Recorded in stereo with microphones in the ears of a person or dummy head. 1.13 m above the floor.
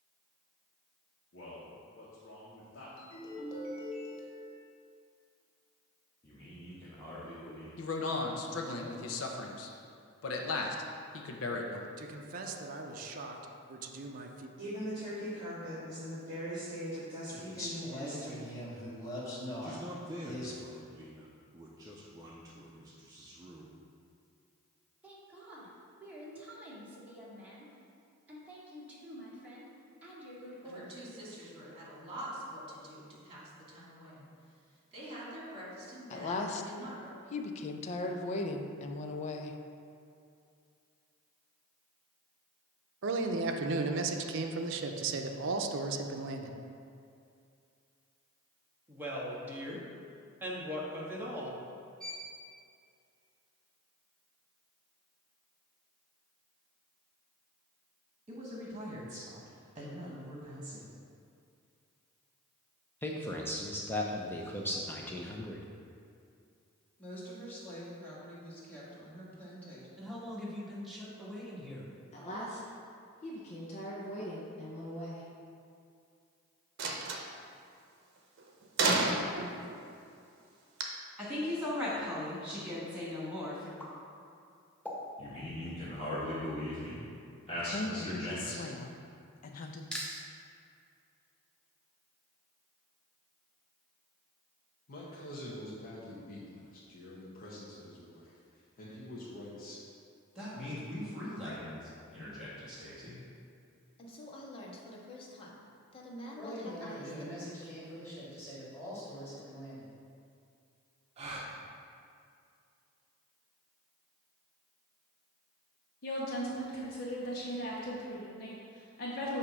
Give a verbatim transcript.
He rode on, struggling with his sufferings, but at last he could bear it no To confess that I was shocked were to do my feet. Even the Turkey carpet was in a very state of desperate Explain to him who loves not He's not there, his Miss Carmelina, who had just run to her mistress's room. Thank God, we're in time, silly young man. And thank you too, my friend, and your good Her two horse. sisters were at a loss what to do to pass the time away. They had their breakfast in At bed and last, did not worry. he became tired of waiting and went away. Early in the afternoon, a message came from the ship to say that all stores had been landed. Well, dear, and what of it all? It was a retired spot, and none were passing. Take, for instance, that of the eclipse of nineteen hundred. Most of her slave property was kept on her plantation. And how long have you been shut away in here? At last, he became tired of waiting and went away. I think he's all right, Polly. She dared say no more. You mean you can hardly believe me? Ask Came to Mister the Jenkins. swale and hunted. My cousin was badly beaten last year in the presence of his wife, and he was right sick. That means we've freelands, interjected Stacy. And so I learned for the first time that a man Early might in the have eyes afternoon, a that message came from the ship to say that all stores had been landed. The old gentleman considered that she had acted prudently, and readily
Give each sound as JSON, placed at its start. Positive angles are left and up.
{"t": 1.3, "sound": "a man speaking", "side_deg": 65, "distance_m": 1.5}
{"t": 3.0, "sound": "a ringtone", "side_deg": 45, "distance_m": 1.8}
{"t": 6.2, "sound": "a man speaking", "side_deg": 10, "distance_m": 1.3}
{"t": 7.8, "sound": "a man speaking", "side_deg": 80, "distance_m": 0.8}
{"t": 12.0, "sound": "a man speaking", "side_deg": -45, "distance_m": 0.7}
{"t": 14.6, "sound": "a woman speaking", "side_deg": -25, "distance_m": 2.0}
{"t": 17.3, "sound": "a man speaking", "side_deg": 25, "distance_m": 2.0}
{"t": 19.6, "sound": "a man speaking", "side_deg": -15, "distance_m": 0.6}
{"t": 25.0, "sound": "a woman speaking", "side_deg": -10, "distance_m": 2.5}
{"t": 30.6, "sound": "a woman speaking", "side_deg": -35, "distance_m": 2.5}
{"t": 36.1, "sound": "a woman speaking", "side_deg": 40, "distance_m": 0.7}
{"t": 43.0, "sound": "a man speaking", "side_deg": -65, "distance_m": 0.7}
{"t": 48.9, "sound": "a woman speaking", "side_deg": -10, "distance_m": 1.4}
{"t": 52.0, "sound": "a violin", "side_deg": 5, "distance_m": 1.3}
{"t": 58.3, "sound": "a man speaking", "side_deg": -25, "distance_m": 1.1}
{"t": 63.0, "sound": "a man speaking", "side_deg": 10, "distance_m": 0.6}
{"t": 67.0, "sound": "a woman speaking", "side_deg": 10, "distance_m": 2.0}
{"t": 70.0, "sound": "a man speaking", "side_deg": 0, "distance_m": 2.0}
{"t": 72.1, "sound": "a woman speaking", "side_deg": 40, "distance_m": 1.0}
{"t": 76.8, "sound": "a door slam", "side_deg": -60, "distance_m": 0.7}
{"t": 81.2, "sound": "a woman speaking", "side_deg": -5, "distance_m": 1.7}
{"t": 83.8, "sound": "a pop", "side_deg": 10, "distance_m": 1.5}
{"t": 85.2, "sound": "a man speaking", "side_deg": 30, "distance_m": 1.5}
{"t": 87.6, "sound": "a woman speaking", "side_deg": 45, "distance_m": 0.6}
{"t": 89.9, "sound": "chewing", "side_deg": 5, "distance_m": 0.6}
{"t": 94.9, "sound": "a man speaking", "side_deg": 45, "distance_m": 1.2}
{"t": 100.3, "sound": "a man speaking", "side_deg": -5, "distance_m": 1.8}
{"t": 104.0, "sound": "a woman speaking", "side_deg": 35, "distance_m": 1.4}
{"t": 106.4, "sound": "a man speaking", "side_deg": 10, "distance_m": 2.5}
{"t": 111.2, "sound": "a gasp", "side_deg": -30, "distance_m": 0.6}
{"t": 116.0, "sound": "a woman speaking", "side_deg": 60, "distance_m": 1.2}